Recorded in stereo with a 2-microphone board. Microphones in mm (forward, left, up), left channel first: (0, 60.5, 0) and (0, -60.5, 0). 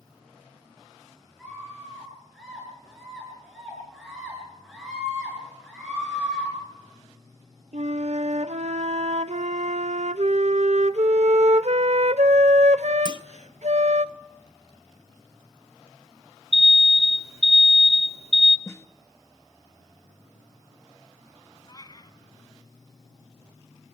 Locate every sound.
1.4 s a scream: 5° right (ahead or behind), 8.5 m
7.7 s a flute: 70° right (ahead or behind), 0.6 m
13.1 s a clunk: 40° left (ahead or behind), 0.9 m
16.5 s an alarm: 60° right (ahead or behind), 1.2 m
18.7 s a snare drum: 25° left (ahead or behind), 0.9 m
21.7 s a cat meowing: 35° left (ahead or behind), 2 m